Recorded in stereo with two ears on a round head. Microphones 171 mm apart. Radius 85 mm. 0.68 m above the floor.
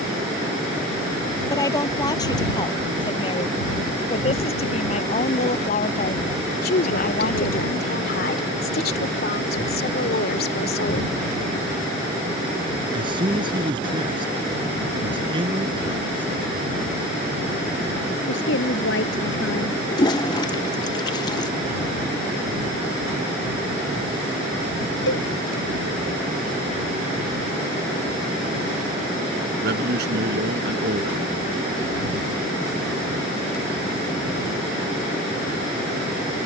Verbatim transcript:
"But I don't want you to come," said Mary, "for this is to be my own little flower garden. Judy, I want it to be tie-dyed, stitched with bobbins with several layers for a sewing." As soon as he was dressed, his hair was getting white and fine. Revolutionary War and old time.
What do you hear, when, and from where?
1.5 s a woman speaking: 20° left (ahead or behind); by 7.6 s 55° left (ahead or behind)
6.6 s a woman speaking: 55° left (ahead or behind)
12.9 s a man speaking: 25° right (ahead or behind)
18.3 s a woman speaking: 75° left (ahead or behind)
19.9 s a toilet flushing: 25° left (ahead or behind)
25.1 s a cowbell: 85° left
29.6 s a man speaking: 60° right (ahead or behind)